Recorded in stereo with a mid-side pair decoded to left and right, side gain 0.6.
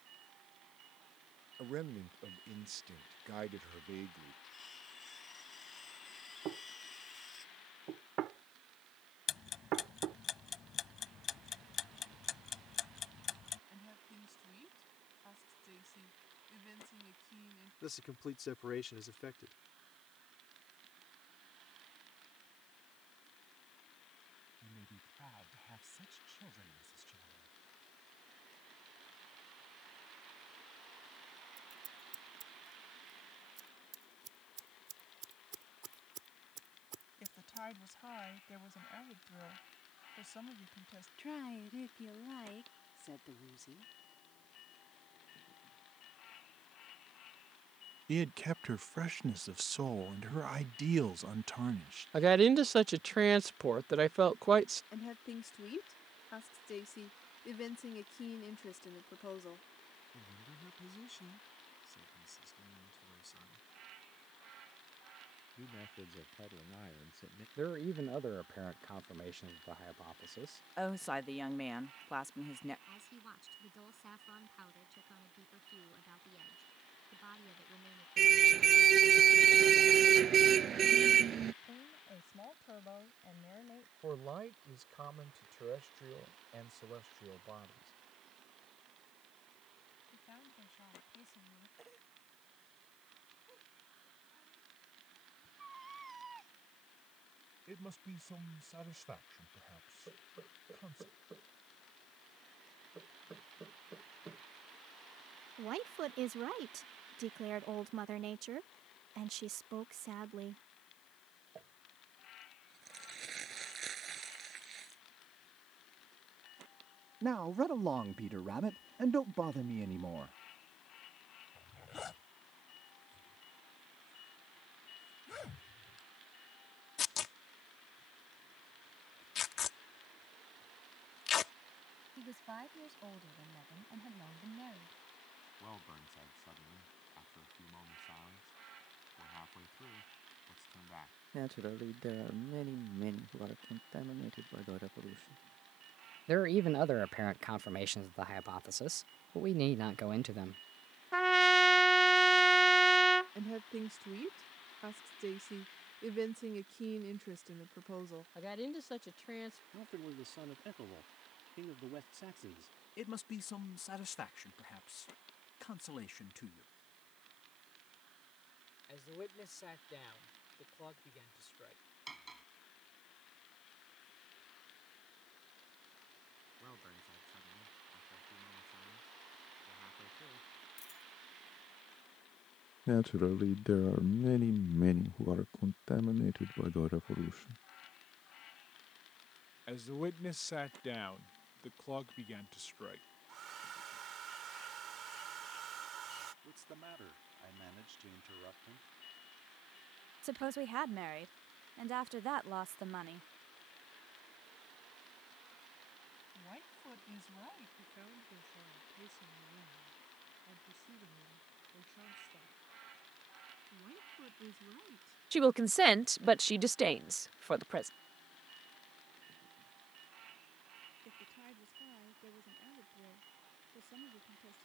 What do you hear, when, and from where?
1.6 s a man speaking: 60° right
4.4 s cutlery clinking: 20° left
6.5 s knocking: 60° right
9.3 s ticking: 40° left
13.7 s a woman speaking: 15° right
17.8 s a man speaking: 40° left
24.6 s a woman speaking: 5° right
31.6 s scissors: 60° right
37.2 s a woman speaking: 30° left
41.2 s a woman speaking: 30° left
48.1 s a man speaking: 35° right
52.1 s a woman speaking: 35° right
54.9 s a woman speaking: 40° left
60.1 s a man speaking: 15° left
65.6 s a man speaking: 10° left
67.6 s a man speaking: 35° right
70.8 s a woman speaking: straight ahead
72.9 s a woman speaking: 30° right
78.2 s a car horn: 45° right
81.6 s a woman speaking: 40° left
84.0 s a man speaking: 40° right
90.1 s a woman speaking: 45° left
91.8 s a baby crying: 25° right
97.7 s a man speaking: 15° right
100.1 s knocking: 20° right
105.6 s a woman speaking: 60° right
111.5 s crumpling: 40° right
117.2 s a man speaking: 30° right
121.5 s a zipper: 35° left
127.0 s tearing paper: 45° left
132.2 s a woman speaking: 30° right
135.6 s a man speaking: 20° left
141.3 s a man speaking: 65° right
146.3 s a man speaking: 60° right
151.1 s a trumpet: 10° right
153.3 s a woman speaking: 30° right
158.3 s a woman speaking: 10° left
159.7 s a man speaking: 60° right
163.0 s a man speaking: 50° left
168.9 s a man speaking: 25° left
172.1 s cutlery clinking: 15° right
176.6 s a man speaking: 25° right
180.8 s a dropped coin: 45° left
182.9 s a man speaking: 40° left
189.7 s a man speaking: 15° left
193.3 s a hair dryer: 50° right
196.4 s a man speaking: 65° right
200.2 s a woman speaking: 65° right
206.3 s a woman speaking: 10° left
207.8 s a woman speaking: 45° right
213.7 s a woman speaking: 55° right
215.3 s a woman speaking: 30° right
221.0 s a woman speaking: 65° right